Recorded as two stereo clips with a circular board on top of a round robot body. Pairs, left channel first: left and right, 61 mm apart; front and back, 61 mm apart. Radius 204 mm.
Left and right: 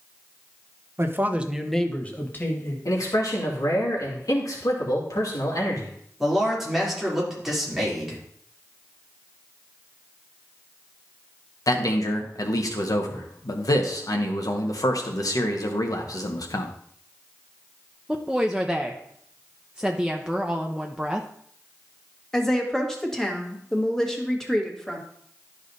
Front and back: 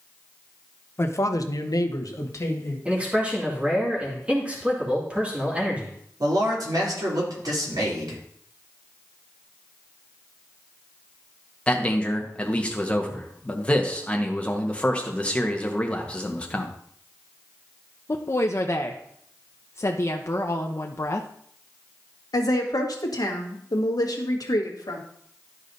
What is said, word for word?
My father's near neighbors obtained a... an expression of rare and inexplicable personal energy. Lallard's master looked dismayed. That danger, at least, was over, but this, I knew, was only the first of the series of relapses that must come. "What boys are they?" said the Emperor all in one breath. As they approached the town, the militia retreated from it.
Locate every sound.
1.0 s a woman speaking: 50° right, 1.1 m; by 2.8 s 45° left, 1.8 m
2.9 s a man speaking: 110° left, 2.5 m
6.2 s a man speaking: 175° right, 3 m
11.7 s a man speaking: 70° left, 1.4 m
18.1 s a woman speaking: 15° right, 0.9 m
22.3 s a woman speaking: 5° left, 1.6 m